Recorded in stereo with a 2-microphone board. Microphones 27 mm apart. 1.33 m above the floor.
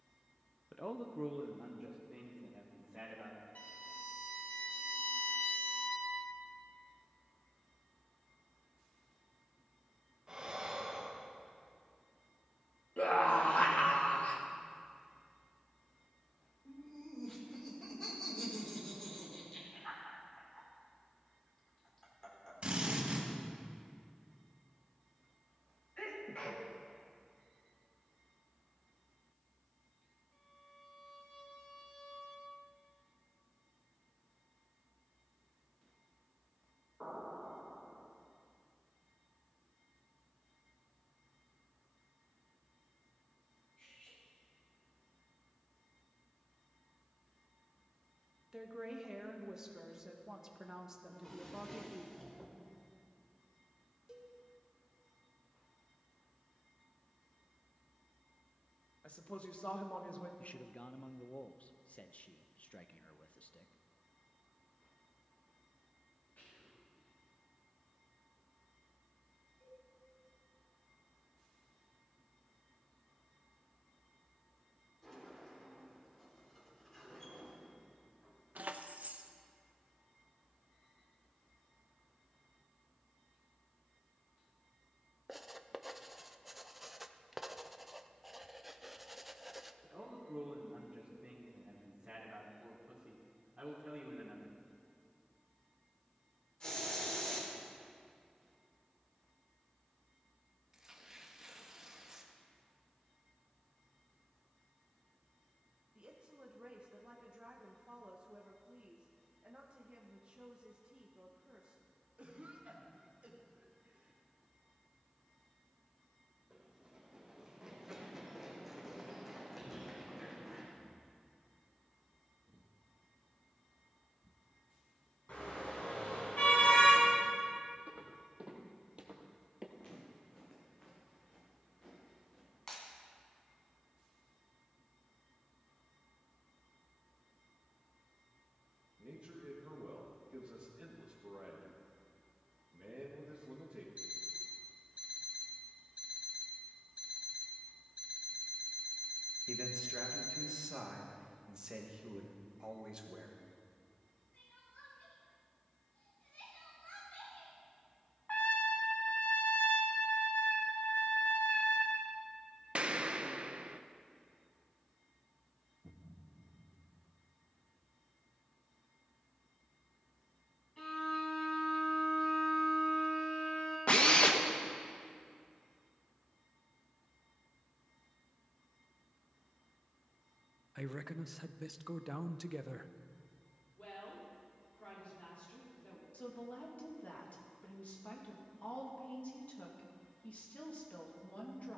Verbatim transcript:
But all the cruel and unjust things that have been said about it, Their gray hair and whiskers at once pronounced them to be above rebuke. I suppose you saw him on his way. You should have gone among the wolves, said she, striking her with the stick. But all the cruel and unjust things that have been said about poor Pussy, I will tell you in another. The insolent race that like a dragon follows whoever please, and unto him that shows his teeth or purse. Nature in her wealth gives us endless variety. Man with his limitations. He then strapped it to his side and said he would always wear it. I reckon us had best go down together. Well, cried his master, though. So the lad did that, but in spite of all the pains he took, he still spilt one drop.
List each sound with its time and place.
0.7 s a man speaking: 30° left (ahead or behind), 0.6 m; by 3.4 s 25° right (ahead or behind), 3 m
3.5 s a violin: 70° left (ahead or behind), 2 m
10.3 s breathing: 25° right (ahead or behind), 1.6 m
13.0 s a scream: 65° left (ahead or behind), 3 m
16.6 s laughter: 20° left (ahead or behind), 4.5 m
22.6 s a drill: 40° right (ahead or behind), 3 m
26.0 s a sneeze: 40° left (ahead or behind), 1.9 m
30.3 s a violin: 30° left (ahead or behind), 3 m
37.0 s an explosion: 20° right (ahead or behind), 4 m
43.8 s cutlery clinking: 40° left (ahead or behind), 4.5 m
48.5 s a woman speaking: 20° right (ahead or behind), 1.7 m
51.1 s a drawer: 20° left (ahead or behind), 2 m
54.1 s a cowbell: 20° right (ahead or behind), 1.9 m
59.0 s a woman speaking: 50° left (ahead or behind), 1.2 m
60.4 s a man speaking: 60° left (ahead or behind), 0.5 m
66.4 s whispering: 85° left, 7 m
69.6 s a cowbell: 65° left (ahead or behind), 7 m
75.0 s a sliding door: 20° left (ahead or behind), 3.5 m
78.5 s keys jangling: 70° right (ahead or behind), 0.8 m
85.3 s writing: 10° right (ahead or behind), 0.5 m
89.8 s a man speaking: 40° right (ahead or behind), 3 m
96.6 s a hiss: 30° left (ahead or behind), 4 m
100.7 s tearing paper: 15° right (ahead or behind), 1.4 m
106.0 s a woman speaking: 40° right (ahead or behind), 1.1 m
112.2 s a cough: 60° right (ahead or behind), 2.5 m
116.5 s running footsteps: 30° right (ahead or behind), 4 m; by 120.6 s 10° left (ahead or behind), 5.5 m
119.6 s breathing: 40° right (ahead or behind), 0.8 m
125.3 s a car horn: 65° left (ahead or behind), 5.5 m
127.9 s footsteps: 60° right (ahead or behind), 3 m; by 129.7 s 15° right (ahead or behind), 1.4 m
129.8 s footsteps: 55° left (ahead or behind), 4.5 m; by 132.5 s 25° left (ahead or behind), 7 m
132.7 s breaking glass: 25° left (ahead or behind), 2.5 m
139.0 s a man speaking: 45° right (ahead or behind), 1.6 m
144.0 s an alarm clock: 50° right (ahead or behind), 5 m
149.5 s a man speaking: 30° right (ahead or behind), 1.8 m
154.3 s crying: 80° left, 3.5 m
158.3 s a trumpet: 70° left (ahead or behind), 0.9 m
162.8 s an explosion: 45° right (ahead or behind), 0.6 m
165.8 s a thud: 5° left (ahead or behind), 0.6 m
170.8 s a violin: 25° left (ahead or behind), 3.5 m
173.9 s a drill: 40° left (ahead or behind), 1.2 m
180.8 s a woman speaking: 5° right (ahead or behind), 0.6 m
183.8 s a woman speaking: 55° left (ahead or behind), 4 m
186.1 s a woman speaking: 60° left (ahead or behind), 2.5 m